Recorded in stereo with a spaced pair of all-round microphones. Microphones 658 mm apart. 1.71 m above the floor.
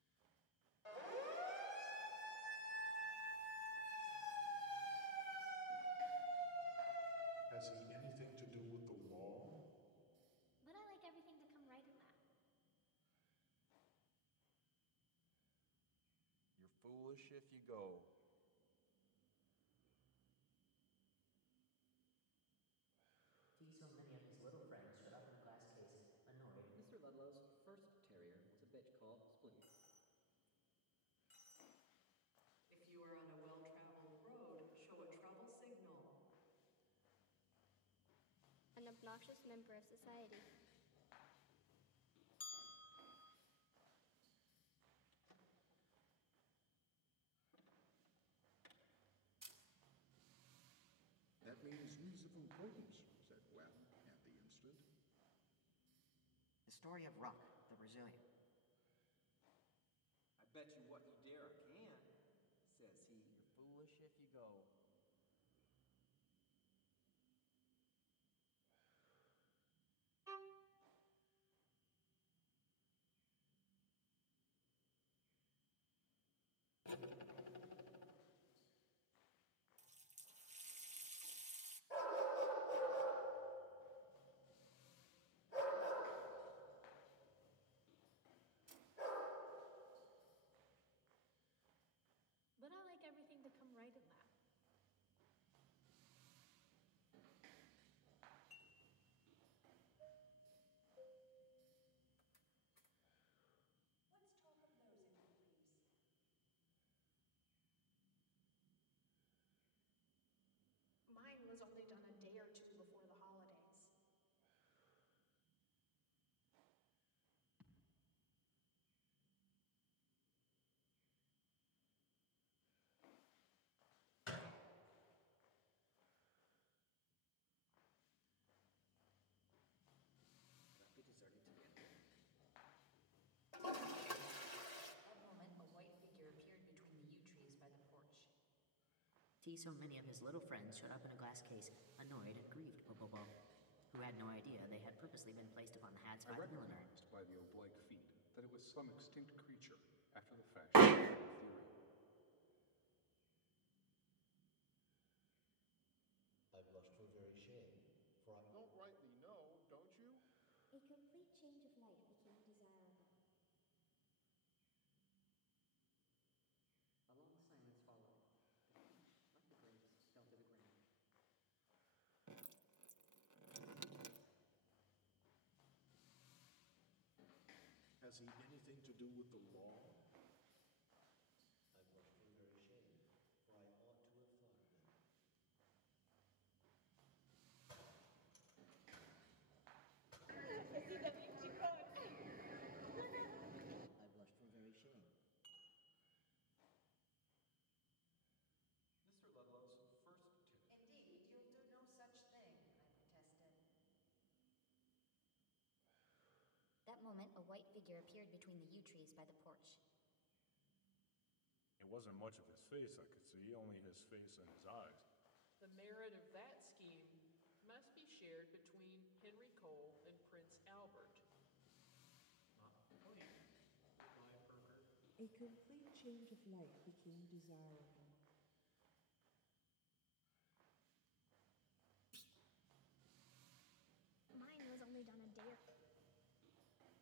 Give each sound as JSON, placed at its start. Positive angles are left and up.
{"t": 0.8, "sound": "a siren", "side_deg": 45, "distance_m": 8.0}
{"t": 7.5, "sound": "a man speaking", "side_deg": -15, "distance_m": 6.5}
{"t": 10.6, "sound": "a woman speaking", "side_deg": 0, "distance_m": 4.0}
{"t": 16.6, "sound": "a man speaking", "side_deg": -65, "distance_m": 0.8}
{"t": 23.6, "sound": "a man speaking", "side_deg": 25, "distance_m": 5.5}
{"t": 26.8, "sound": "a man speaking", "side_deg": -20, "distance_m": 2.5}
{"t": 29.6, "sound": "a dropped coin", "side_deg": 45, "distance_m": 5.0}
{"t": 32.7, "sound": "a woman speaking", "side_deg": 75, "distance_m": 7.0}
{"t": 38.8, "sound": "a woman speaking", "side_deg": 75, "distance_m": 1.1}
{"t": 42.4, "sound": "a bell", "side_deg": 25, "distance_m": 0.6}
{"t": 45.1, "sound": "a drawer", "side_deg": 30, "distance_m": 3.0}
{"t": 49.4, "sound": "a camera shutter", "side_deg": -25, "distance_m": 3.0}
{"t": 51.4, "sound": "a man speaking", "side_deg": -15, "distance_m": 2.5}
{"t": 56.7, "sound": "a man speaking", "side_deg": 35, "distance_m": 1.7}
{"t": 60.4, "sound": "a man speaking", "side_deg": 10, "distance_m": 4.0}
{"t": 63.3, "sound": "a man speaking", "side_deg": 50, "distance_m": 0.9}
{"t": 70.3, "sound": "a violin", "side_deg": -5, "distance_m": 0.9}
{"t": 76.8, "sound": "cutlery clinking", "side_deg": 40, "distance_m": 1.3}
{"t": 79.8, "sound": "a running tap", "side_deg": -10, "distance_m": 0.8}
{"t": 81.9, "sound": "a dog barking", "side_deg": 70, "distance_m": 8.5}
{"t": 88.7, "sound": "a camera shutter", "side_deg": -40, "distance_m": 3.0}
{"t": 92.6, "sound": "a woman speaking", "side_deg": -70, "distance_m": 1.4}
{"t": 98.5, "sound": "dishes clattering", "side_deg": 70, "distance_m": 5.0}
{"t": 100.0, "sound": "a chime", "side_deg": 70, "distance_m": 2.0}
{"t": 104.1, "sound": "a woman speaking", "side_deg": 50, "distance_m": 9.0}
{"t": 111.1, "sound": "a woman speaking", "side_deg": 60, "distance_m": 4.5}
{"t": 117.6, "sound": "a thud", "side_deg": 0, "distance_m": 3.5}
{"t": 124.3, "sound": "a gunshot", "side_deg": 45, "distance_m": 2.0}
{"t": 130.7, "sound": "a man speaking", "side_deg": 20, "distance_m": 3.5}
{"t": 133.5, "sound": "a toilet flushing", "side_deg": 70, "distance_m": 2.5}
{"t": 135.0, "sound": "a woman speaking", "side_deg": 75, "distance_m": 4.0}
{"t": 139.4, "sound": "a man speaking", "side_deg": -25, "distance_m": 1.8}
{"t": 146.2, "sound": "a man speaking", "side_deg": 50, "distance_m": 2.5}
{"t": 150.7, "sound": "hammering", "side_deg": -35, "distance_m": 0.5}
{"t": 156.5, "sound": "a man speaking", "side_deg": 80, "distance_m": 7.0}
{"t": 158.5, "sound": "a man speaking", "side_deg": -65, "distance_m": 1.3}
{"t": 160.7, "sound": "a woman speaking", "side_deg": 10, "distance_m": 3.0}
{"t": 167.1, "sound": "a man speaking", "side_deg": -20, "distance_m": 3.5}
{"t": 172.3, "sound": "dripping", "side_deg": -30, "distance_m": 0.7}
{"t": 178.0, "sound": "a man speaking", "side_deg": 20, "distance_m": 2.5}
{"t": 181.7, "sound": "a man speaking", "side_deg": -10, "distance_m": 7.5}
{"t": 187.7, "sound": "a door slam", "side_deg": 65, "distance_m": 6.5}
{"t": 190.3, "sound": "laughter", "side_deg": -15, "distance_m": 1.0}
{"t": 194.0, "sound": "a man speaking", "side_deg": -10, "distance_m": 1.6}
{"t": 195.4, "sound": "dishes clattering", "side_deg": 75, "distance_m": 7.5}
{"t": 199.0, "sound": "a man speaking", "side_deg": 80, "distance_m": 4.5}
{"t": 200.7, "sound": "a woman speaking", "side_deg": 40, "distance_m": 9.0}
{"t": 206.9, "sound": "a woman speaking", "side_deg": 70, "distance_m": 1.6}
{"t": 211.8, "sound": "a man speaking", "side_deg": 50, "distance_m": 0.8}
{"t": 215.6, "sound": "a woman speaking", "side_deg": 80, "distance_m": 2.5}
{"t": 222.6, "sound": "a man speaking", "side_deg": 85, "distance_m": 4.0}
{"t": 225.2, "sound": "a woman speaking", "side_deg": 10, "distance_m": 1.6}
{"t": 232.1, "sound": "a clunk", "side_deg": -25, "distance_m": 1.8}
{"t": 234.3, "sound": "a woman speaking", "side_deg": 50, "distance_m": 0.6}
{"t": 235.7, "sound": "a cowbell", "side_deg": 25, "distance_m": 4.5}